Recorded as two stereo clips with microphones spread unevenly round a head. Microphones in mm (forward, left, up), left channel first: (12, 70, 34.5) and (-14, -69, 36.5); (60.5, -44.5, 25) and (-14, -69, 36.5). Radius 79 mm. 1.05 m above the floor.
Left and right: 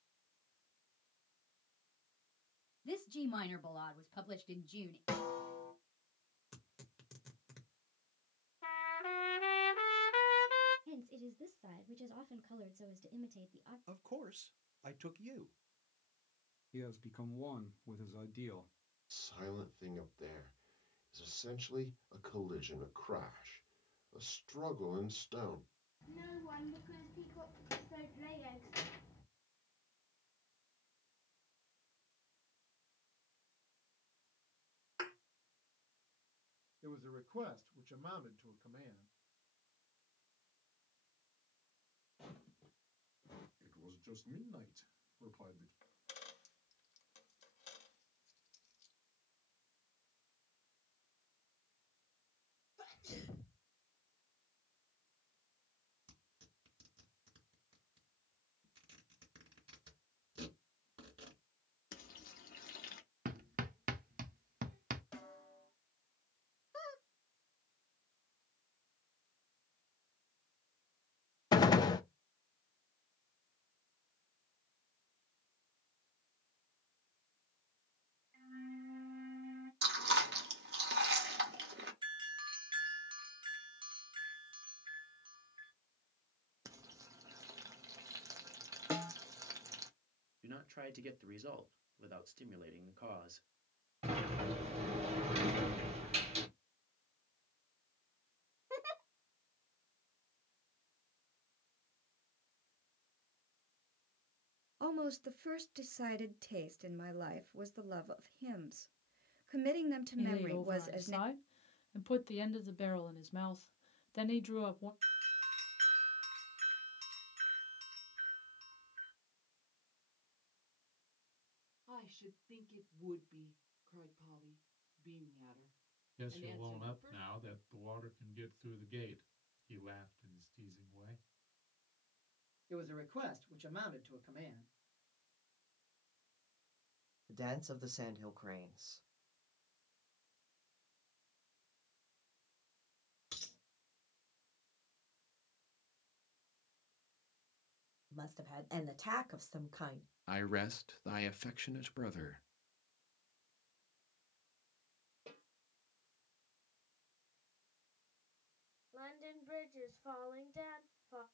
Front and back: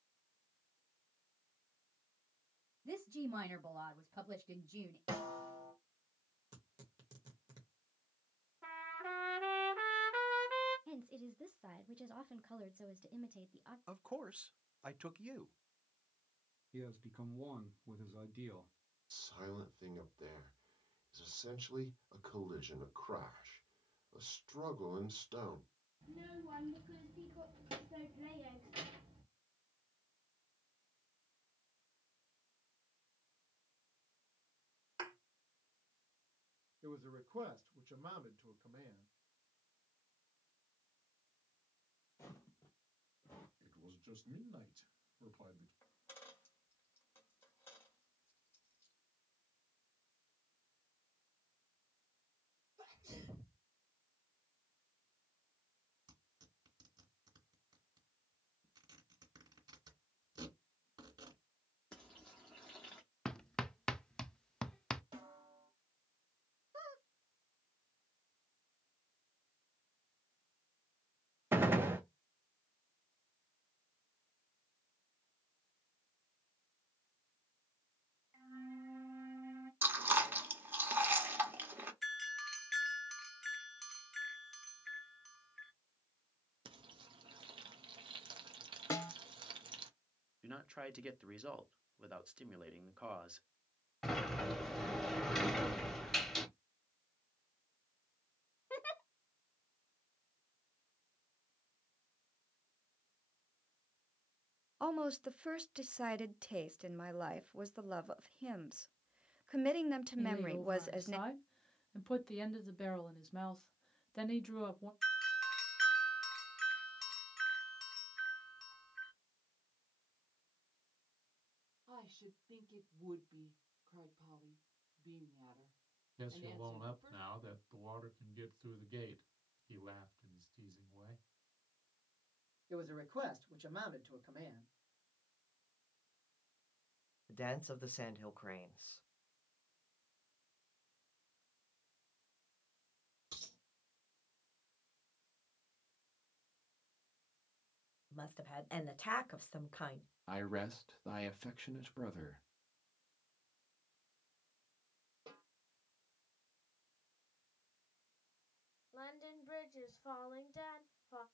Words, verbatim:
This G minor ballade was published in June. Hence, it is this side which is often colored so as to imitate the octave. Of course, I took you. He has become one with his ideal. Silent thing up there is essentially a collision, a crash, a struggle in stone. No one, because peacocks don't lay eggs. It was a request which amounted to a command. It was just midnight, replied the Do not try to get the result without stimulating the cause. Almost the first decided taste in my life was the love of hymns. Committing them to memory was as side and put the end of the barrel in his mouth. Then he drew up one. I should think it would be, cried Polly, beaming at her. Guess you'll own up first... now that the water can get through the gate, he laughed in his teasing way. It was a request which amounted to a command. The Dance of the Sandhill Cranes. Must have had an attack of some kind. I rest thy affectionate brother. London Bridge is falling down. Fa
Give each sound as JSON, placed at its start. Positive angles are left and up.
{"t": 2.9, "sound": "a woman speaking", "azimuth_deg": 140, "distance_m": 1.4}
{"t": 5.1, "sound": "a snare drum", "azimuth_deg": 155, "distance_m": 1.8}
{"t": 6.5, "sound": "tearing paper", "azimuth_deg": 170, "distance_m": 1.0}
{"t": 8.6, "sound": "a trumpet", "azimuth_deg": 120, "distance_m": 1.0}
{"t": 10.9, "sound": "a woman speaking", "azimuth_deg": -85, "distance_m": 0.7}
{"t": 13.9, "sound": "a man speaking", "azimuth_deg": -85, "distance_m": 0.6}
{"t": 16.7, "sound": "a man speaking", "azimuth_deg": 135, "distance_m": 0.6}
{"t": 19.1, "sound": "a man speaking", "azimuth_deg": -155, "distance_m": 1.8}
{"t": 26.0, "sound": "a child speaking", "azimuth_deg": 150, "distance_m": 1.0}
{"t": 35.0, "sound": "a thud", "azimuth_deg": -160, "distance_m": 1.7}
{"t": 36.8, "sound": "a man speaking", "azimuth_deg": -140, "distance_m": 1.1}
{"t": 42.2, "sound": "footsteps", "azimuth_deg": -15, "distance_m": 1.1}
{"t": 43.6, "sound": "a man speaking", "azimuth_deg": -165, "distance_m": 1.8}
{"t": 45.8, "sound": "a dropped coin", "azimuth_deg": 95, "distance_m": 0.8}
{"t": 52.8, "sound": "a sneeze", "azimuth_deg": 145, "distance_m": 1.6}
{"t": 56.1, "sound": "tearing paper", "azimuth_deg": -150, "distance_m": 1.9}
{"t": 61.9, "sound": "frying", "azimuth_deg": 105, "distance_m": 0.8}
{"t": 63.2, "sound": "hammering", "azimuth_deg": -65, "distance_m": 0.6}
{"t": 65.1, "sound": "a snare drum", "azimuth_deg": 165, "distance_m": 1.9}
{"t": 66.7, "sound": "a squeak", "azimuth_deg": 165, "distance_m": 1.8}
{"t": 71.5, "sound": "a gunshot", "azimuth_deg": 135, "distance_m": 0.5}
{"t": 78.3, "sound": "a flute", "azimuth_deg": -100, "distance_m": 1.0}
{"t": 79.8, "sound": "chewing", "azimuth_deg": -105, "distance_m": 1.1}
{"t": 82.0, "sound": "a doorbell", "azimuth_deg": -60, "distance_m": 0.7}
{"t": 86.7, "sound": "frying", "azimuth_deg": -170, "distance_m": 0.5}
{"t": 88.9, "sound": "a snare drum", "azimuth_deg": -30, "distance_m": 0.9}
{"t": 90.4, "sound": "a man speaking", "azimuth_deg": -80, "distance_m": 0.9}
{"t": 94.0, "sound": "a sliding door", "azimuth_deg": -60, "distance_m": 1.3}
{"t": 98.7, "sound": "a giggle", "azimuth_deg": -35, "distance_m": 0.7}
{"t": 104.8, "sound": "a woman speaking", "azimuth_deg": -85, "distance_m": 0.6}
{"t": 110.2, "sound": "a woman speaking", "azimuth_deg": 90, "distance_m": 0.7}
{"t": 115.0, "sound": "a doorbell", "azimuth_deg": -65, "distance_m": 1.3}
{"t": 121.9, "sound": "a woman speaking", "azimuth_deg": -140, "distance_m": 1.5}
{"t": 126.2, "sound": "a man speaking", "azimuth_deg": -140, "distance_m": 2.0}
{"t": 132.7, "sound": "a man speaking", "azimuth_deg": -145, "distance_m": 1.6}
{"t": 137.3, "sound": "a man speaking", "azimuth_deg": -40, "distance_m": 0.9}
{"t": 143.3, "sound": "a dropped coin", "azimuth_deg": 165, "distance_m": 1.5}
{"t": 148.1, "sound": "a woman speaking", "azimuth_deg": -40, "distance_m": 0.9}
{"t": 150.3, "sound": "a man speaking", "azimuth_deg": 105, "distance_m": 0.6}
{"t": 155.3, "sound": "a snare drum", "azimuth_deg": -145, "distance_m": 1.8}
{"t": 158.9, "sound": "singing", "azimuth_deg": -30, "distance_m": 0.8}